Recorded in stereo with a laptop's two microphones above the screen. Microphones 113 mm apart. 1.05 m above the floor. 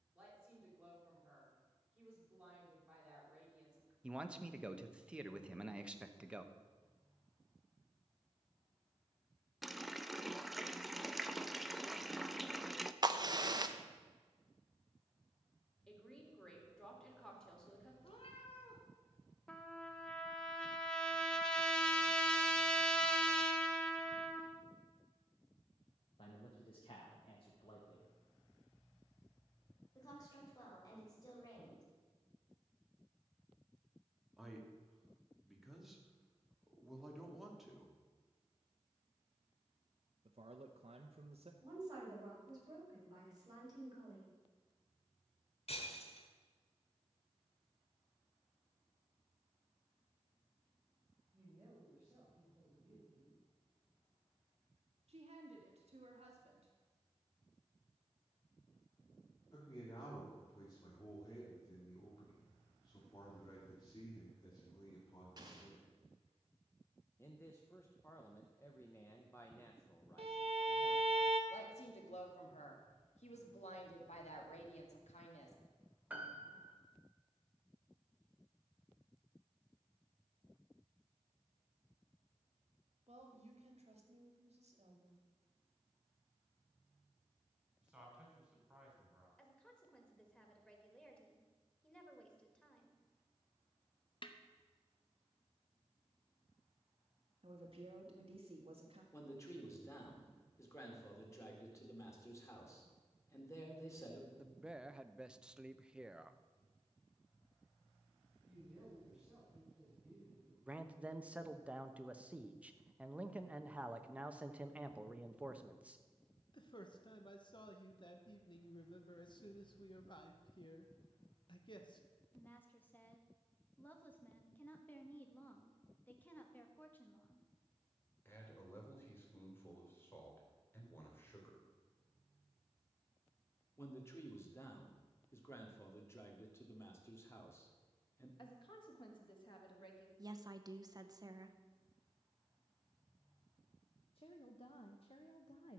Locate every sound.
0.1 s a woman speaking: 20° right (ahead or behind), 5.5 m
4.0 s a man speaking: 10° right (ahead or behind), 1.0 m
9.6 s a running tap: centre (ahead or behind), 0.5 m
13.0 s a crack: 40° right (ahead or behind), 0.7 m
15.9 s a woman speaking: 5° left (ahead or behind), 3.5 m
18.0 s a cat meowing: 60° left (ahead or behind), 1.6 m
19.5 s a trumpet: 10° left (ahead or behind), 1.0 m
26.2 s a man speaking: 50° left (ahead or behind), 1.4 m
29.9 s a woman speaking: 35° left (ahead or behind), 3 m
34.4 s a man speaking: centre (ahead or behind), 2.5 m
40.2 s a man speaking: 65° right (ahead or behind), 0.8 m
41.6 s a woman speaking: 40° right (ahead or behind), 6 m
45.7 s breaking glass: 65° left (ahead or behind), 1.2 m
51.3 s a man speaking: 20° right (ahead or behind), 5.5 m
55.1 s a woman speaking: 70° right (ahead or behind), 1.6 m
59.5 s a man speaking: 35° left (ahead or behind), 2 m
65.4 s an explosion: 40° right (ahead or behind), 1.9 m
67.2 s a man speaking: 20° left (ahead or behind), 0.7 m
70.2 s a violin: 60° right (ahead or behind), 1.0 m
71.5 s a woman speaking: 80° left, 2.0 m
76.1 s a piano: 15° right (ahead or behind), 1.7 m
83.1 s a woman speaking: 70° right (ahead or behind), 2 m
87.8 s a man speaking: 10° right (ahead or behind), 5 m
89.4 s a woman speaking: 10° left (ahead or behind), 1.5 m
94.2 s a snare drum: 50° left (ahead or behind), 0.9 m
97.4 s a woman speaking: 55° right (ahead or behind), 1.8 m
99.1 s a man speaking: 25° left (ahead or behind), 1.9 m
104.4 s a man speaking: 10° right (ahead or behind), 0.6 m
108.5 s a man speaking: 10° right (ahead or behind), 5 m
110.7 s a man speaking: 10° right (ahead or behind), 1.0 m
116.5 s a man speaking: 45° left (ahead or behind), 1.0 m
122.3 s a woman speaking: 15° left (ahead or behind), 1.7 m
128.2 s a man speaking: 20° left (ahead or behind), 3.5 m
133.8 s a man speaking: 25° left (ahead or behind), 2 m
138.4 s a woman speaking: 45° left (ahead or behind), 1.7 m
140.2 s a woman speaking: 35° right (ahead or behind), 0.8 m
144.2 s a woman speaking: 60° left (ahead or behind), 0.7 m